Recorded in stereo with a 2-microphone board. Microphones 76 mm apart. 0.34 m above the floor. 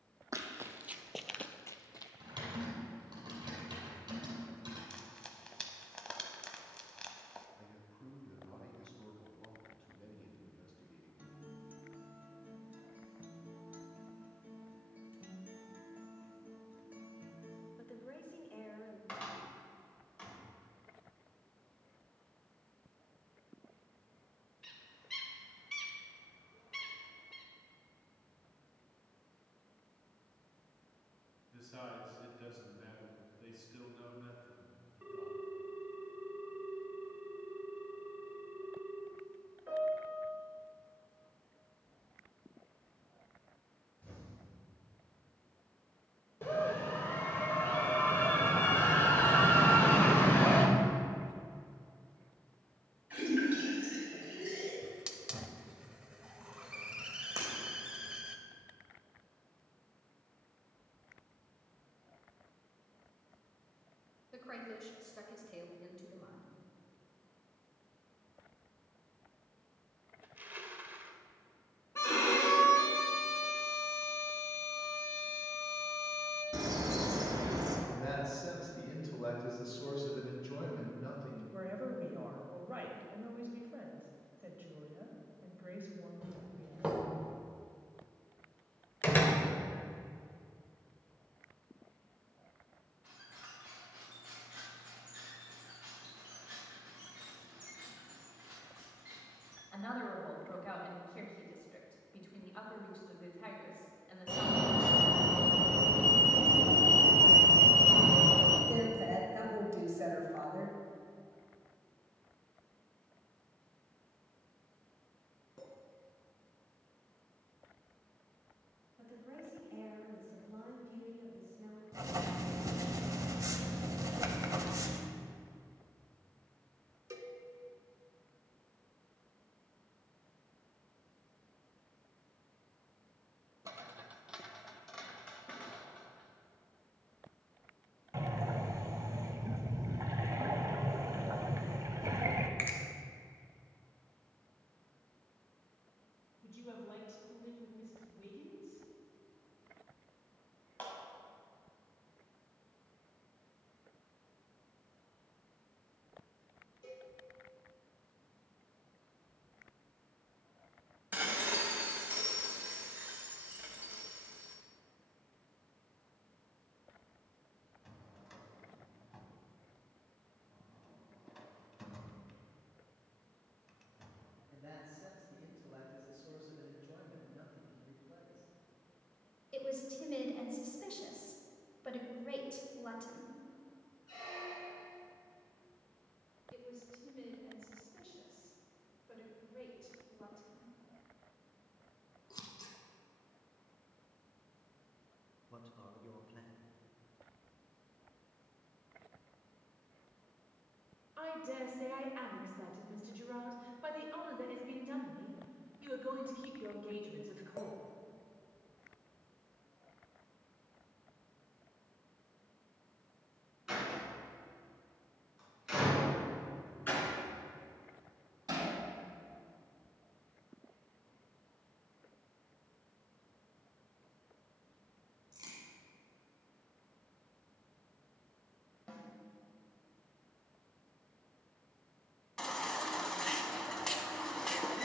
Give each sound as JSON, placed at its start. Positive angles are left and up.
{"t": 0.3, "sound": "running footsteps", "side_deg": -45, "distance_m": 0.9}
{"t": 2.2, "sound": "typing on a keyboard", "side_deg": -85, "distance_m": 2.5}
{"t": 4.9, "sound": "frying", "side_deg": 15, "distance_m": 0.7}
{"t": 7.6, "sound": "a man speaking", "side_deg": 15, "distance_m": 2.0}
{"t": 11.2, "sound": "a guitar", "side_deg": -25, "distance_m": 0.8}
{"t": 17.8, "sound": "a woman speaking", "side_deg": 20, "distance_m": 0.8}
{"t": 19.1, "sound": "a cupboard door", "side_deg": 15, "distance_m": 1.6}
{"t": 24.6, "sound": "a bird", "side_deg": 5, "distance_m": 1.3}
{"t": 31.5, "sound": "a man speaking", "side_deg": 0, "distance_m": 2.5}
{"t": 35.0, "sound": "a ringtone", "side_deg": -25, "distance_m": 0.7}
{"t": 39.7, "sound": "a piano", "side_deg": -30, "distance_m": 2.0}
{"t": 44.0, "sound": "an explosion", "side_deg": 20, "distance_m": 1.4}
{"t": 46.4, "sound": "a scream", "side_deg": 30, "distance_m": 1.1}
{"t": 53.1, "sound": "a splash", "side_deg": -20, "distance_m": 3.0}
{"t": 54.8, "sound": "a hiss", "side_deg": -10, "distance_m": 0.6}
{"t": 57.4, "sound": "breaking glass", "side_deg": -50, "distance_m": 3.5}
{"t": 64.3, "sound": "a woman speaking", "side_deg": 5, "distance_m": 1.2}
{"t": 70.2, "sound": "crushing", "side_deg": -25, "distance_m": 0.5}
{"t": 72.0, "sound": "a violin", "side_deg": 40, "distance_m": 1.5}
{"t": 76.5, "sound": "a bird", "side_deg": -65, "distance_m": 1.4}
{"t": 77.9, "sound": "a man speaking", "side_deg": 60, "distance_m": 3.0}
{"t": 81.5, "sound": "a woman speaking", "side_deg": -30, "distance_m": 1.3}
{"t": 86.2, "sound": "a doorbell", "side_deg": -15, "distance_m": 1.3}
{"t": 89.0, "sound": "a door slam", "side_deg": 25, "distance_m": 1.0}
{"t": 93.0, "sound": "a squeak", "side_deg": -15, "distance_m": 2.5}
{"t": 99.7, "sound": "a woman speaking", "side_deg": 20, "distance_m": 1.8}
{"t": 104.3, "sound": "a fire alarm", "side_deg": 15, "distance_m": 2.0}
{"t": 108.7, "sound": "a woman speaking", "side_deg": -40, "distance_m": 1.6}
{"t": 115.6, "sound": "a clink", "side_deg": 75, "distance_m": 1.7}
{"t": 119.0, "sound": "a woman speaking", "side_deg": -35, "distance_m": 1.9}
{"t": 121.9, "sound": "writing", "side_deg": -50, "distance_m": 0.7}
{"t": 127.1, "sound": "a cowbell", "side_deg": -45, "distance_m": 0.7}
{"t": 133.7, "sound": "footsteps", "side_deg": -45, "distance_m": 0.6}
{"t": 138.1, "sound": "breathing", "side_deg": -50, "distance_m": 0.6}
{"t": 142.6, "sound": "a finger snap", "side_deg": 30, "distance_m": 0.9}
{"t": 146.4, "sound": "a woman speaking", "side_deg": 40, "distance_m": 2.5}
{"t": 150.8, "sound": "a clap", "side_deg": 25, "distance_m": 1.9}
{"t": 156.8, "sound": "a cowbell", "side_deg": 80, "distance_m": 3.0}
{"t": 161.1, "sound": "dishes clattering", "side_deg": -30, "distance_m": 1.0}
{"t": 167.8, "sound": "a drawer", "side_deg": -5, "distance_m": 0.9}
{"t": 174.5, "sound": "a man speaking", "side_deg": -25, "distance_m": 1.7}
{"t": 179.5, "sound": "a woman speaking", "side_deg": 15, "distance_m": 1.3}
{"t": 184.1, "sound": "a squeak", "side_deg": 65, "distance_m": 3.0}
{"t": 186.5, "sound": "a woman speaking", "side_deg": 10, "distance_m": 1.4}
{"t": 192.3, "sound": "scissors", "side_deg": 65, "distance_m": 0.9}
{"t": 195.5, "sound": "a man speaking", "side_deg": 15, "distance_m": 1.0}
{"t": 201.2, "sound": "a woman speaking", "side_deg": -20, "distance_m": 0.9}
{"t": 207.6, "sound": "a clink", "side_deg": 50, "distance_m": 1.0}
{"t": 213.7, "sound": "a door slam", "side_deg": -5, "distance_m": 3.0}
{"t": 216.9, "sound": "a door slam", "side_deg": 30, "distance_m": 3.0}
{"t": 218.5, "sound": "hammering", "side_deg": -60, "distance_m": 3.5}
{"t": 225.3, "sound": "a crack", "side_deg": -70, "distance_m": 2.0}
{"t": 228.9, "sound": "a snare drum", "side_deg": 15, "distance_m": 1.6}
{"t": 232.4, "sound": "a baby crying", "side_deg": 5, "distance_m": 0.7}